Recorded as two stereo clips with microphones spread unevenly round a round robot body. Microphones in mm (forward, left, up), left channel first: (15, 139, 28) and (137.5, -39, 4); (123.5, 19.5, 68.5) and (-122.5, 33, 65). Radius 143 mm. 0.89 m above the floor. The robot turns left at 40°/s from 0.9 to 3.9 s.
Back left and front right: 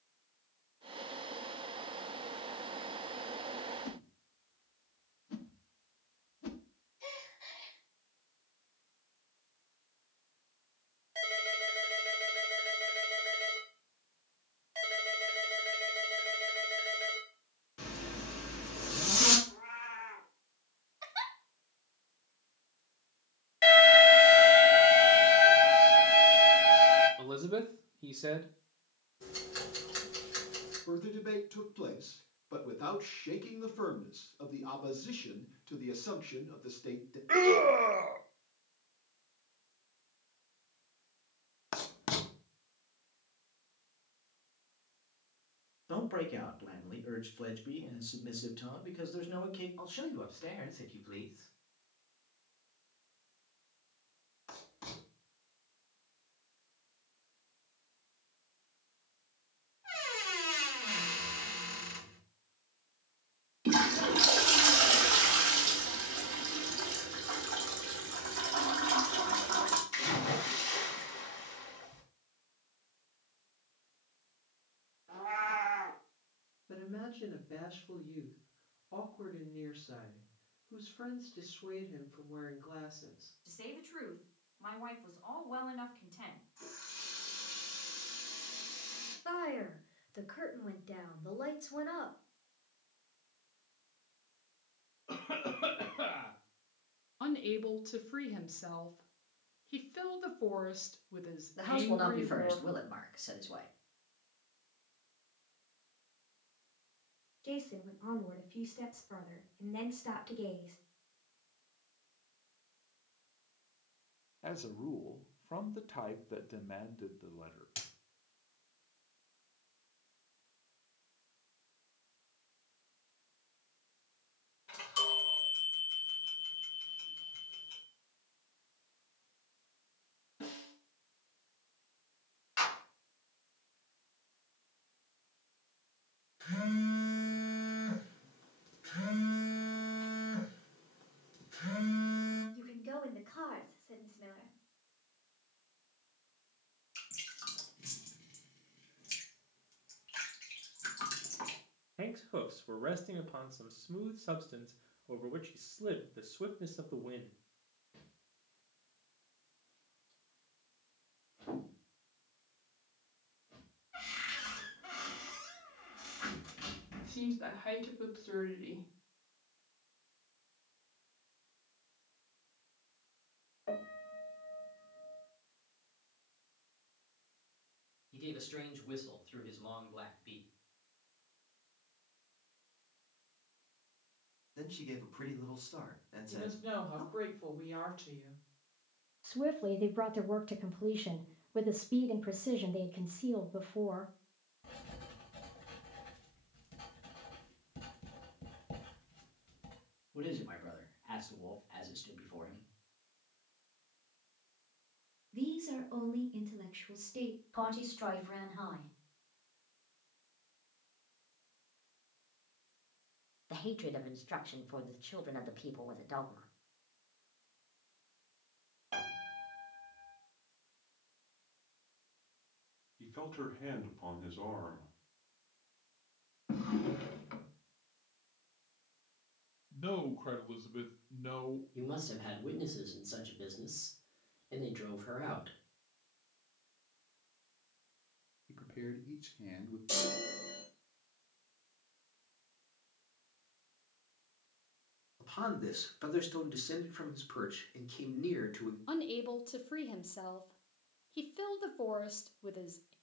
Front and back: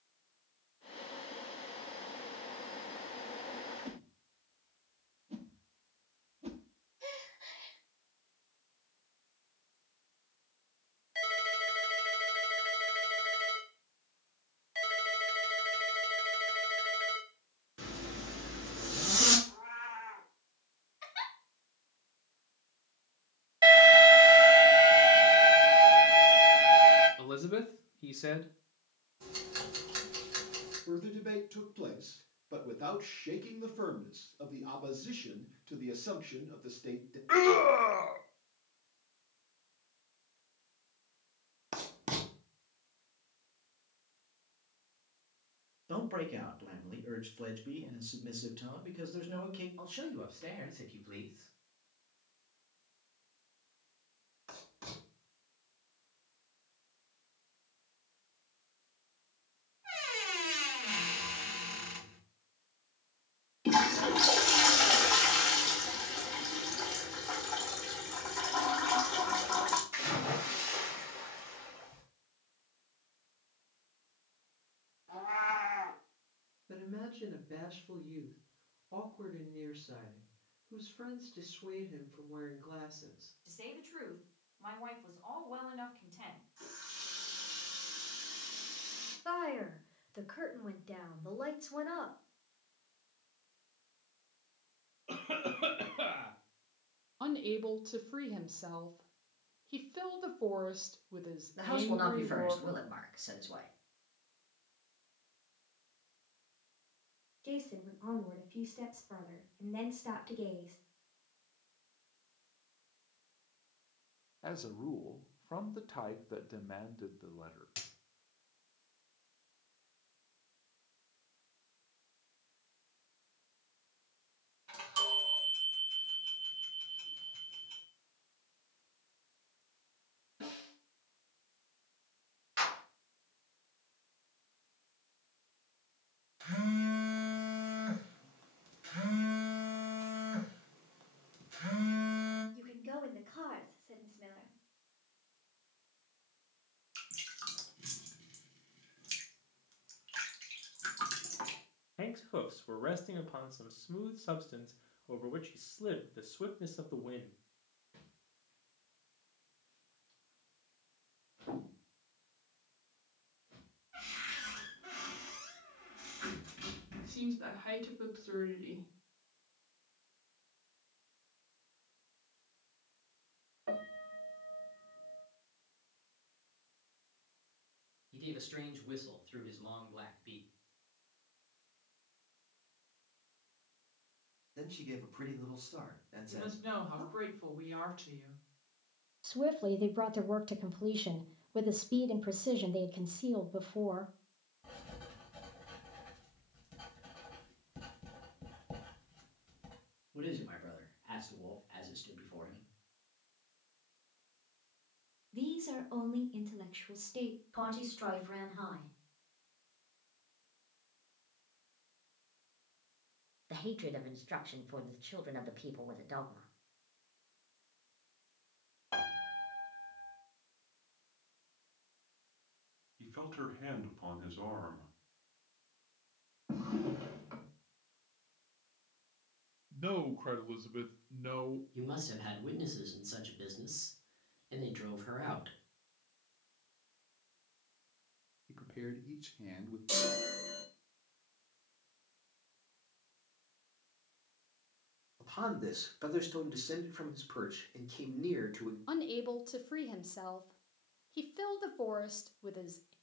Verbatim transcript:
Elizabeth, he said. Further debate took place, but without shaking the firmness of the opposition to the assumption of the state debt. Don't break out, Lamley urged Fledgeby in a submissive tone, because there's no occasion. I'll show you upstairs, if you please. But imagine a bashful youth, awkward and nearsighted, whose friends dissuade him from wearing glasses. To say the truth, my wife was all well enough content. Fire! The curtain went down, the lights went up. Unable to free himself, he filled the forest with his The house will not be furnished, roar. Will it, Mark? Said his wife. Jason went onward a few steps further, and then stopped to gaze. As a rule, from the type that demanded the letter. You can go in the cars, said Miss Miller. Hank's hoofs were resting upon some smooth substance over which he slid with the swiftness of the wind. Seems the height of absurdity. He gave a strange whistle through his long black beak. Then she gave a pretty little start and said, "You must know how oh. grateful we are to you." Swiftly they brought their work to completion, with a speed and precision they had concealed before. "What is it, my brother?" asked the wolf as it stood before him. "These are only intellectual statements." Party strife ran high. The hatred of instruction for the children of the people was a dogma. He felt her hand upon his arm. "No," cried Elizabeth, "no." "You must have had witnesses in such a business, and they drove her out." He prepared each hand with... Upon this, Featherstone descended from his perch and came near to... Unable to free himself, he filled the forest with his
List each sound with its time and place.
3.9 s a whoosh: 115° left, 0.6 m; by 6.6 s 110° left, 0.6 m
7.0 s a gasp: 155° left, 3.5 m
11.2 s a ringtone: 130° right, 1.1 m
17.8 s a zipper: 135° left, 1.7 m
19.5 s a cat meowing: 100° left, 1.5 m
21.0 s a giggle: 15° left, 0.8 m
23.6 s an alarm: 110° left, 2 m
27.2 s a man speaking: straight ahead, 0.6 m
29.2 s ticking: 175° left, 1.9 m
30.9 s a man speaking: 120° left, 1.5 m
37.3 s a scream: 5° right, 0.8 m
41.7 s writing: 115° left, 0.6 m
45.9 s a man speaking: 120° left, 1.6 m
49.8 s a man speaking: 120° left, 1.7 m
54.5 s writing: 145° left, 3.5 m
59.8 s a squeak: 150° left, 3.5 m
63.6 s a toilet flushing: 90° right, 0.8 m
69.9 s a splash: 95° left, 1.4 m
75.1 s a cat meowing: 125° right, 1.6 m
76.7 s a woman speaking: 135° left, 2 m
83.5 s a woman speaking: 115° left, 2.5 m
86.6 s a running tap: 145° left, 3.5 m
89.2 s a woman speaking: 85° left, 1.3 m
95.1 s a cough: 170° right, 0.8 m
97.2 s a woman speaking: 110° left, 0.8 m
101.6 s a man speaking: 140° left, 1.6 m
107.4 s a woman speaking: 95° left, 1.8 m
114.4 s a man speaking: 65° left, 0.7 m
117.8 s a dropped coin: 65° left, 1.2 m
124.7 s a chime: 165° left, 2.5 m
130.4 s a snare drum: 145° left, 3.5 m
132.6 s a clap: 135° left, 3 m
136.4 s a phone buzzing: straight behind, 1.1 m
142.5 s a woman speaking: 120° left, 2.5 m
146.9 s dripping: 175° left, 1.1 m
152.0 s a man speaking: 30° right, 0.6 m
157.9 s a whoosh: 145° right, 1.8 m
163.9 s a cupboard door: 160° left, 3.5 m
167.0 s a woman speaking: 155° left, 3 m
173.7 s a piano: 170° left, 0.9 m
178.1 s a man speaking: 155° left, 2 m
184.6 s a man speaking: 125° left, 1.8 m
186.3 s a woman speaking: 170° right, 2.5 m
189.2 s a woman speaking: 125° right, 0.6 m
194.6 s writing: 90° left, 2 m
200.1 s a man speaking: 160° left, 2.5 m
205.3 s a woman speaking: 115° right, 1.0 m
207.5 s a woman speaking: 145° left, 3.5 m
213.5 s a woman speaking: 135° left, 0.9 m
218.9 s a piano: 80° right, 1.1 m
223.0 s a man speaking: 165° right, 1.4 m
226.5 s a drawer: 100° left, 0.7 m
229.7 s a man speaking: 170° left, 0.6 m
231.7 s a man speaking: 155° right, 1.7 m
238.5 s a man speaking: 90° left, 0.9 m
239.9 s a chime: 170° right, 2 m
245.2 s a man speaking: 100° left, 1.3 m
248.9 s a woman speaking: 65° left, 0.7 m